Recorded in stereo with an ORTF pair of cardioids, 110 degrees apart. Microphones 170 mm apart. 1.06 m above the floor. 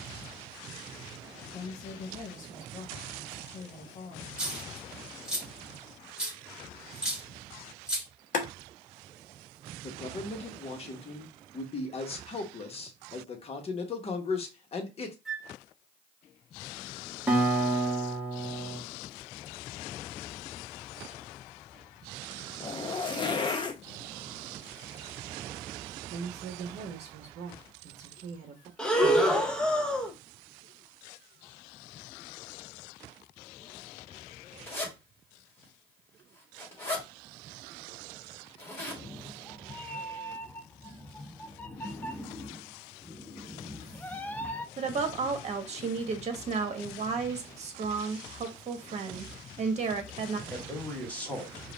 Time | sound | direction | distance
1.5 | a woman speaking | 50° left | 1.4 m
4.4 | a dropped coin | 5° right | 2.0 m
8.3 | boiling | 50° left | 1.0 m
9.8 | a man speaking | 35° left | 1.3 m
15.2 | a flute | straight ahead | 1.8 m
17.3 | a guitar | 10° right | 1.5 m
22.6 | a zipper | 30° left | 0.6 m
26.1 | a woman speaking | 45° right | 1.0 m
28.8 | breathing | 5° left | 0.8 m
34.7 | a zipper | 15° left | 2 m
38.8 | a cat meowing | 10° left | 0.6 m
44.8 | a woman speaking | 40° right | 1.3 m
50.5 | a man speaking | 10° left | 2.5 m